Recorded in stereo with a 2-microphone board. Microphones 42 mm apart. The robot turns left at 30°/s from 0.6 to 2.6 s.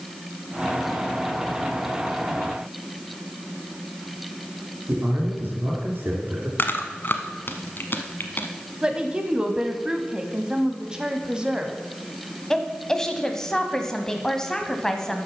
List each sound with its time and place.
4.9 s a man speaking: 50° right (ahead or behind), 3.5 m
6.6 s chewing: 50° left (ahead or behind), 1.0 m
8.8 s a woman speaking: 20° right (ahead or behind), 1.0 m
12.5 s a woman speaking: 10° left (ahead or behind), 1.1 m